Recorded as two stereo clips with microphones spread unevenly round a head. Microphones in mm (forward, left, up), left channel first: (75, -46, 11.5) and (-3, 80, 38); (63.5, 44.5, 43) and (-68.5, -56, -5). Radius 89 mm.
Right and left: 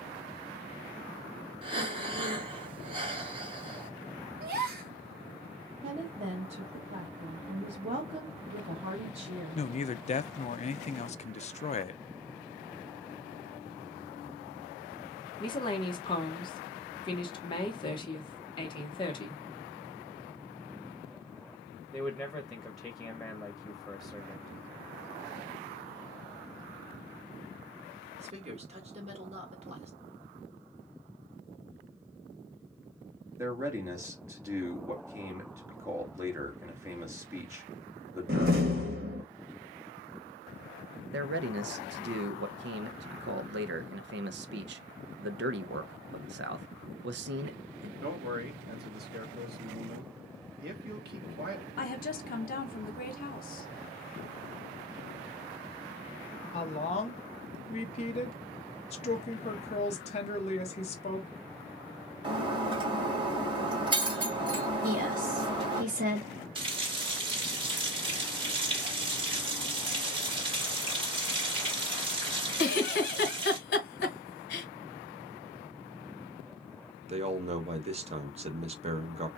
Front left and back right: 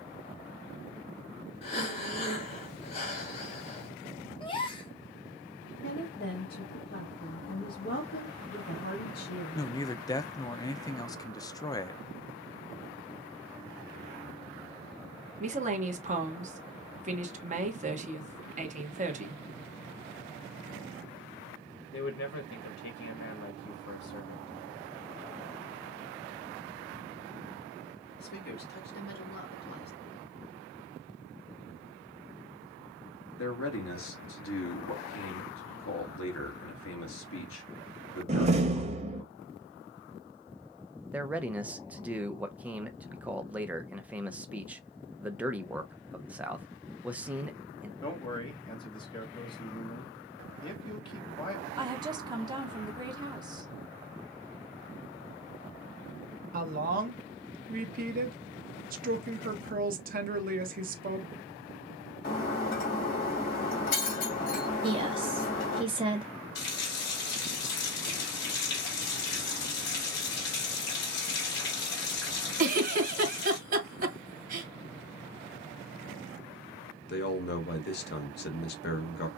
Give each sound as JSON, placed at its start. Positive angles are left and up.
{"t": 1.6, "sound": "breathing", "azimuth_deg": 75, "distance_m": 2.0}
{"t": 4.4, "sound": "a gasp", "azimuth_deg": 105, "distance_m": 1.3}
{"t": 5.8, "sound": "a woman speaking", "azimuth_deg": 75, "distance_m": 1.4}
{"t": 9.6, "sound": "a man speaking", "azimuth_deg": -40, "distance_m": 0.5}
{"t": 15.4, "sound": "a woman speaking", "azimuth_deg": -110, "distance_m": 1.2}
{"t": 21.9, "sound": "a man speaking", "azimuth_deg": 30, "distance_m": 1.0}
{"t": 28.2, "sound": "a woman speaking", "azimuth_deg": 75, "distance_m": 2.0}
{"t": 33.4, "sound": "a man speaking", "azimuth_deg": 50, "distance_m": 2.5}
{"t": 38.3, "sound": "a door slam", "azimuth_deg": 160, "distance_m": 1.1}
{"t": 41.1, "sound": "a man speaking", "azimuth_deg": 140, "distance_m": 0.7}
{"t": 48.0, "sound": "a man speaking", "azimuth_deg": 105, "distance_m": 1.8}
{"t": 51.8, "sound": "a woman speaking", "azimuth_deg": -80, "distance_m": 0.8}
{"t": 56.5, "sound": "a woman speaking", "azimuth_deg": -110, "distance_m": 1.0}
{"t": 62.2, "sound": "breaking glass", "azimuth_deg": 70, "distance_m": 2.5}
{"t": 64.8, "sound": "a woman speaking", "azimuth_deg": 165, "distance_m": 1.1}
{"t": 66.5, "sound": "a running tap", "azimuth_deg": 65, "distance_m": 2.5}
{"t": 72.6, "sound": "a giggle", "azimuth_deg": -95, "distance_m": 1.7}
{"t": 77.1, "sound": "a man speaking", "azimuth_deg": 70, "distance_m": 1.0}